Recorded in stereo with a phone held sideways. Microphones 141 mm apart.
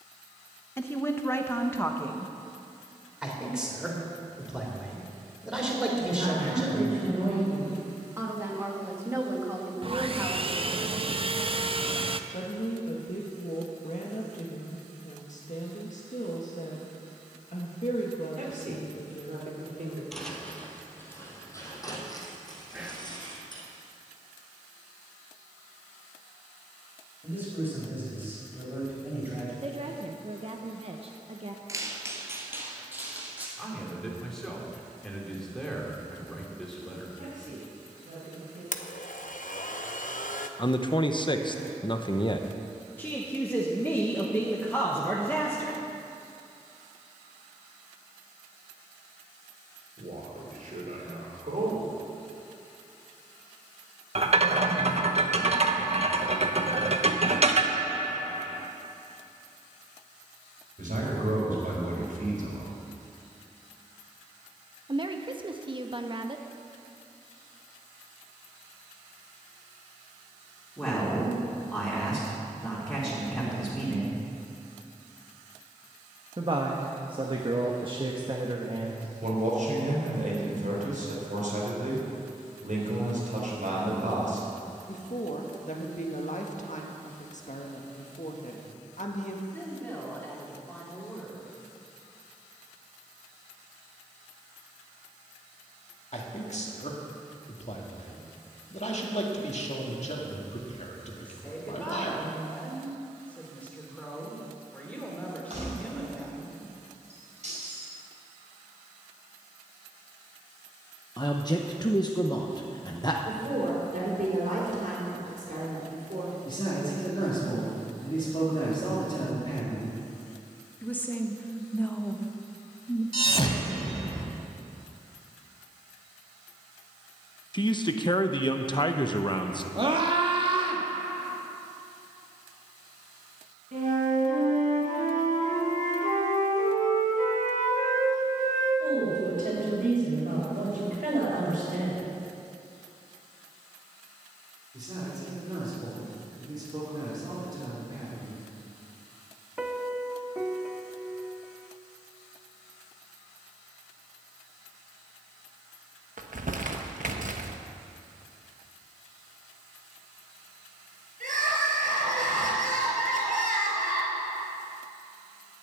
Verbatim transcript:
And he went right on talking. I think, sir, replied Wayne, that I should like to be shown to on that marvelous no one called him Poor House. Suddenly the big wolf ran up to him and, standing still, said, I'm very glad to see that you're having a finger. In this gruesome business, there were many dragons. They dragons were a gathering hedge, a gap. I entered it myself, and it is there I write this letter. On the twenty-sixth, nothing yet. She accuses me of being the cause of our disaster. Why should I not go? Desire grows by what it feeds on. A Merry Christmas to you, Bun Rabbit. Well, I asked, not catching the captain's meaning. Goodbye, said the girl as she extended her hand. When watching him in the eighteen thirties at foresightedly, Lincoln has touched man at last. Before, there had been a lifetime of experiment before him, and he had then Bill added a final word. I think, sir, replied Lincoln, that I should like to be shown gently prepared to be fought by lion, said Mister Crow, for you will never see him again. I object to Miss Grammont, and that before there had been a lifetime of experiment before. Besides, he's a nurse boy, and he spoke nurse all the time apparently. He was saying no. She used to carry the young tigers around. Ah! Oh, to attempt to reason about what you cannot understand. Besides, he's a nurse boy, and he spoke nurse all the time apparently.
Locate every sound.
0.8 s a woman speaking: 20° left (ahead or behind), 1.0 m
3.2 s a man speaking: 5° right (ahead or behind), 3 m
6.0 s a woman speaking: 25° right (ahead or behind), 4 m
8.2 s a woman speaking: 20° right (ahead or behind), 1.8 m
9.8 s sawing: 40° right (ahead or behind), 0.5 m
12.3 s a woman speaking: 65° left (ahead or behind), 1.3 m
18.4 s a woman speaking: 65° right (ahead or behind), 3 m
20.1 s footsteps: centre (ahead or behind), 1.6 m; by 23.6 s 35° left (ahead or behind), 3.5 m
22.7 s whispering: 10° right (ahead or behind), 1.1 m
27.2 s a man speaking: 15° right (ahead or behind), 4.5 m
29.6 s a woman speaking: 45° right (ahead or behind), 0.8 m
31.7 s footsteps: 25° right (ahead or behind), 1.2 m; by 33.5 s 10° right (ahead or behind), 2.5 m
33.6 s a man speaking: 5° left (ahead or behind), 2.5 m
37.2 s a woman speaking: 75° right (ahead or behind), 5.5 m
38.7 s a blender: 70° left (ahead or behind), 0.7 m
40.6 s a man speaking: 35° left (ahead or behind), 0.7 m
43.0 s a man speaking: 15° left (ahead or behind), 1.1 m
50.0 s a man speaking: 75° right (ahead or behind), 3 m
54.1 s a rattle: 50° right (ahead or behind), 0.9 m
60.8 s a man speaking: 85° right, 4 m
64.9 s a woman speaking: 35° right (ahead or behind), 0.9 m
70.8 s a man speaking: 15° left (ahead or behind), 3.5 m
76.4 s a man speaking: 40° right (ahead or behind), 1.0 m
79.2 s a man speaking: 70° right (ahead or behind), 4 m
84.9 s a woman speaking: 65° left (ahead or behind), 1.4 m
89.5 s a woman speaking: 15° left (ahead or behind), 3 m
96.1 s a man speaking: 55° left (ahead or behind), 1.9 m
101.2 s a woman speaking: 10° left (ahead or behind), 3 m
105.5 s keys jangling: 55° right (ahead or behind), 4.5 m
111.2 s a man speaking: 30° left (ahead or behind), 0.7 m
113.2 s a woman speaking: 80° right, 4.5 m
116.5 s a man speaking: 40° left (ahead or behind), 2 m
120.8 s a woman speaking: 15° left (ahead or behind), 1.2 m
123.1 s a thud: 40° left (ahead or behind), 1.2 m
127.5 s a man speaking: 35° left (ahead or behind), 0.7 m
129.8 s a scream: 40° right (ahead or behind), 1.7 m
133.7 s a flute: 75° right (ahead or behind), 3.5 m
138.8 s a woman speaking: 80° right, 5.5 m
144.7 s a man speaking: 30° right (ahead or behind), 3.5 m
149.6 s a piano: 10° right (ahead or behind), 0.5 m
156.2 s crumpling: 70° right (ahead or behind), 0.9 m
161.2 s crying: 75° right (ahead or behind), 4 m